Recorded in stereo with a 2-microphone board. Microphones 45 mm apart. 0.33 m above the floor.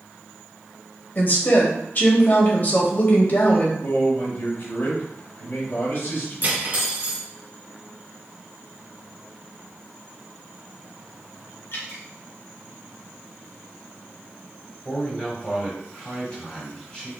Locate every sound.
1.1 s a woman speaking: 40° left (ahead or behind), 1.2 m
3.8 s a man speaking: 50° left (ahead or behind), 1.8 m
6.4 s cutlery clinking: 40° right (ahead or behind), 1.6 m
11.7 s dripping: 60° left (ahead or behind), 2 m
14.8 s a man speaking: 20° left (ahead or behind), 2 m